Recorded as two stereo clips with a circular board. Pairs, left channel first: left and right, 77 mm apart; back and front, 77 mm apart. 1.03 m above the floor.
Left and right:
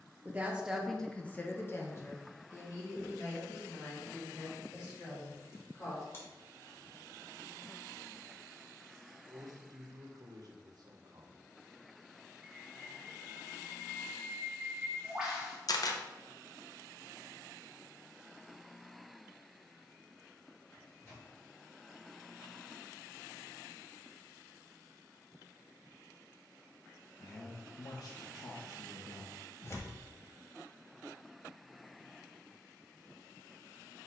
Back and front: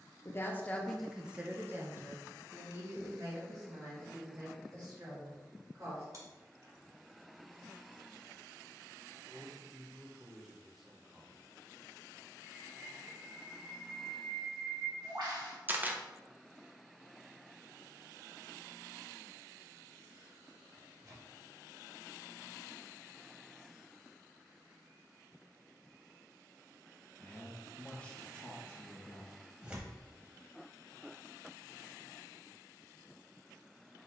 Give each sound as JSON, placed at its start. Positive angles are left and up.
{"t": 0.2, "sound": "a woman speaking", "azimuth_deg": -145, "distance_m": 0.7}
{"t": 6.1, "sound": "chewing", "azimuth_deg": 35, "distance_m": 1.3}
{"t": 9.3, "sound": "a man speaking", "azimuth_deg": -85, "distance_m": 0.8}
{"t": 12.4, "sound": "a bird", "azimuth_deg": -5, "distance_m": 1.8}
{"t": 15.7, "sound": "a camera shutter", "azimuth_deg": 65, "distance_m": 0.5}
{"t": 20.7, "sound": "a microwave", "azimuth_deg": 35, "distance_m": 2.5}
{"t": 27.2, "sound": "a man speaking", "azimuth_deg": 110, "distance_m": 0.8}
{"t": 29.6, "sound": "tearing paper", "azimuth_deg": 70, "distance_m": 1.0}